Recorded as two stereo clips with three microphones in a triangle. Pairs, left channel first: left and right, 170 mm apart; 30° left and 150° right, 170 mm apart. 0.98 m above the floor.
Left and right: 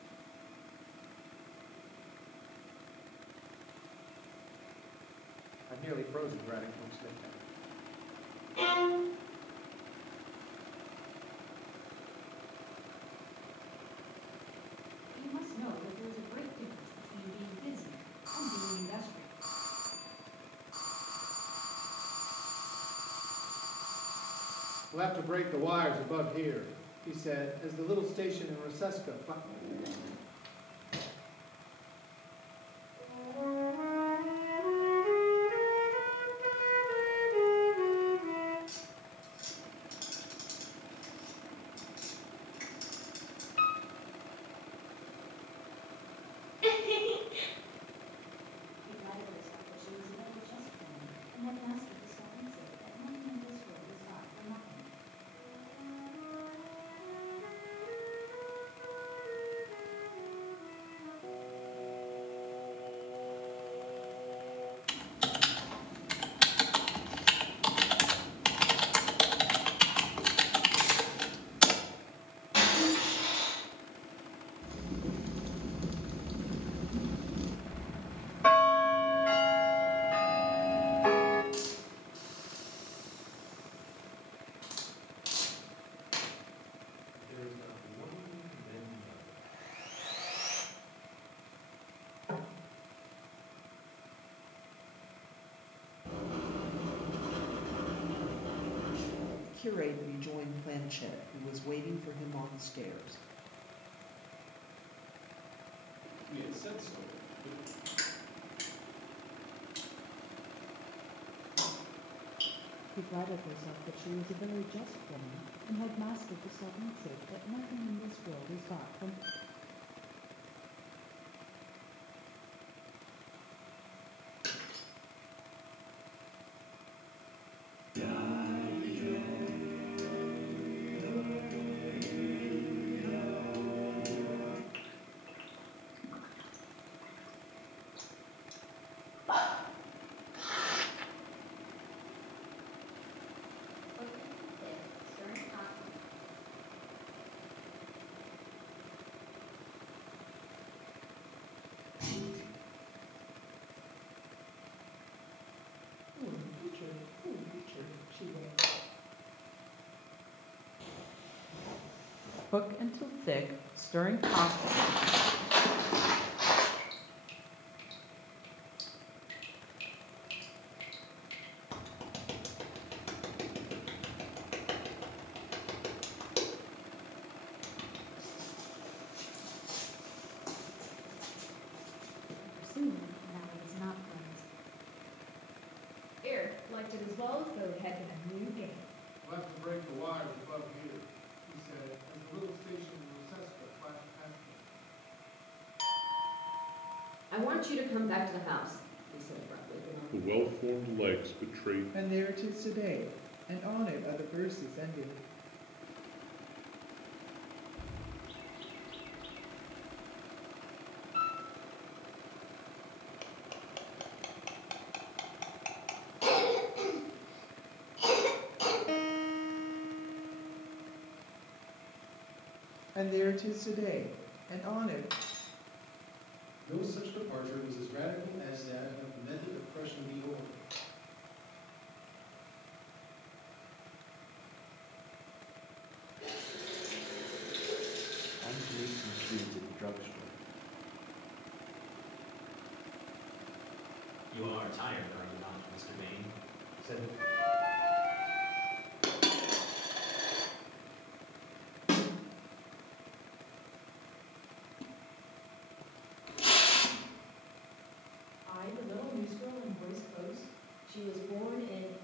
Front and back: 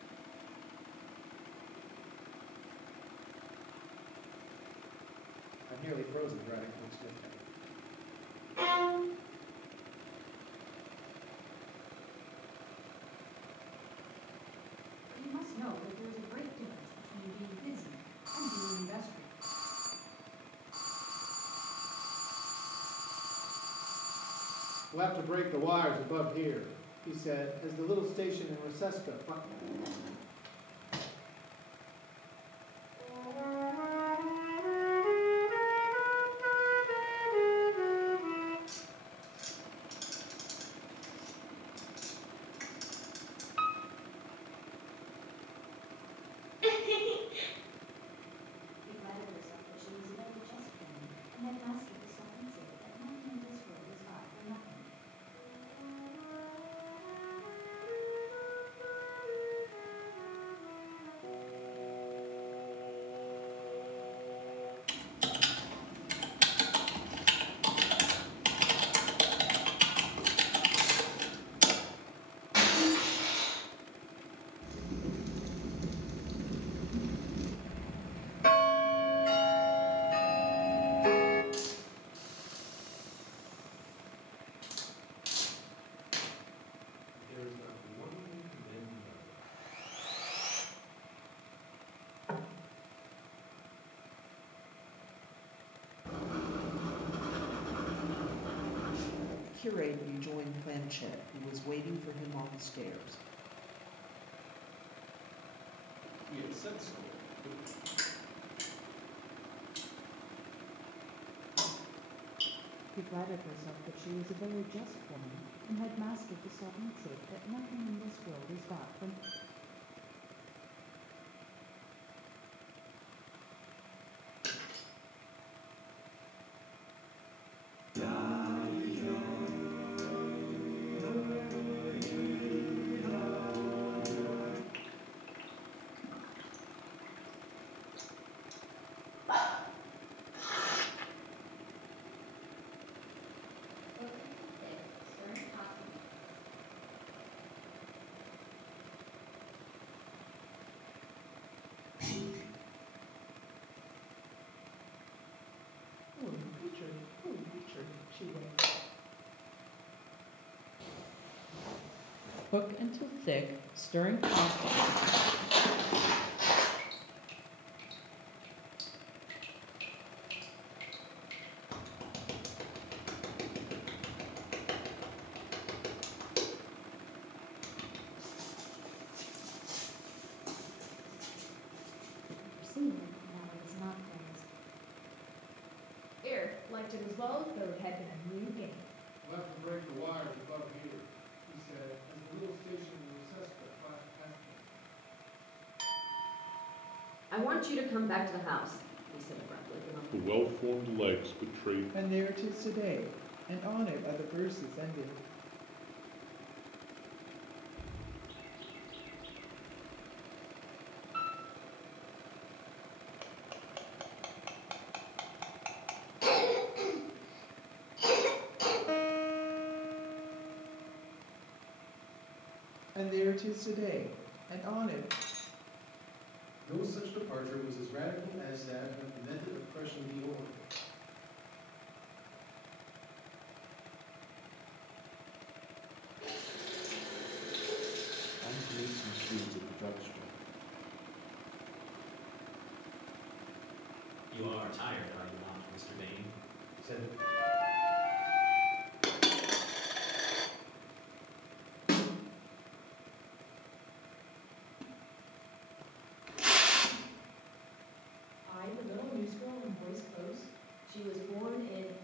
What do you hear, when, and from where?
5.7 s a man speaking: 15° left, 1.0 m
8.6 s a violin: 140° left, 0.6 m
15.1 s a woman speaking: 140° left, 2 m
18.2 s a doorbell: 150° left, 1.5 m
24.9 s a man speaking: 5° right, 1.8 m
29.4 s a drawer: 75° right, 1.1 m
33.0 s a flute: 55° right, 1.6 m
38.7 s tapping: 120° left, 1.9 m
43.6 s a piano: 125° left, 0.6 m
46.6 s a giggle: 55° left, 3 m
48.9 s a woman speaking: 110° left, 2.5 m
55.3 s a flute: 80° left, 2.5 m
61.2 s singing: 35° left, 0.6 m
64.9 s typing on a keyboard: 175° left, 0.7 m
70.8 s a camera shutter: 120° left, 2.5 m
72.5 s breaking glass: 145° left, 3.5 m
74.6 s a crack: 150° right, 0.7 m
77.7 s a bell: 10° left, 0.8 m
81.5 s a hiss: 155° left, 1.8 m
87.2 s a man speaking: 70° left, 3.5 m
89.4 s sawing: 85° left, 2 m
92.3 s knocking: 55° right, 1.2 m
96.0 s writing: 40° right, 2 m
99.5 s a woman speaking: 60° left, 0.8 m
106.3 s a man speaking: 125° left, 1.9 m
107.7 s crushing: 85° left, 3 m
113.0 s a woman speaking: 140° left, 0.5 m
119.2 s a violin: 75° left, 1.2 m
124.4 s breaking glass: 80° left, 3.5 m
128.0 s singing: 80° right, 0.5 m
134.7 s a gasp: 30° left, 1.2 m
140.3 s tearing paper: 25° right, 0.6 m
144.0 s a woman speaking: 175° left, 2.5 m
145.3 s a finger snap: 100° left, 1.5 m
152.0 s a clunk: 45° left, 4 m
156.2 s a woman speaking: 50° right, 1.5 m
158.6 s a camera shutter: 110° left, 0.9 m
160.8 s footsteps: 70° left, 1.2 m; by 162.4 s 135° left, 2 m
162.5 s a woman speaking: 20° left, 0.5 m
164.2 s footsteps: 75° right, 1.1 m; by 166.7 s 35° left, 1.7 m
166.8 s dripping: 150° left, 2 m
171.7 s a clap: 45° left, 1.2 m
178.2 s running footsteps: 115° left, 1.9 m; by 182.3 s 175° left, 3.5 m
182.4 s a woman speaking: 165° left, 1.0 m
186.2 s a woman speaking: 80° left, 0.9 m
189.2 s a man speaking: 170° left, 3.5 m
195.8 s a clink: 150° left, 0.9 m
197.3 s a woman speaking: 50° right, 1.3 m
200.1 s a man speaking: 100° right, 0.7 m
201.9 s a woman speaking: 100° right, 0.6 m
207.8 s a bird: 145° left, 0.7 m
211.1 s a piano: 125° left, 4 m
213.2 s cutlery clinking: 130° left, 0.7 m
216.2 s a cough: 45° left, 1.4 m
218.9 s a guitar: 100° left, 0.6 m
222.9 s a woman speaking: 155° left, 1.0 m
225.1 s cutlery clinking: 30° left, 0.6 m
226.6 s a man speaking: 105° left, 3.5 m
230.7 s a camera shutter: 45° left, 1.8 m
236.2 s a running tap: 40° left, 3 m
238.4 s a man speaking: 20° left, 0.8 m
244.3 s a man speaking: 155° left, 4 m
247.2 s a flute: 100° left, 3 m
249.0 s a dropped coin: 55° right, 1.1 m
251.9 s a snare drum: 50° left, 0.9 m
254.8 s a splash: 130° left, 0.6 m
258.4 s a woman speaking: 50° left, 3.5 m
260.9 s a woman speaking: 100° left, 3 m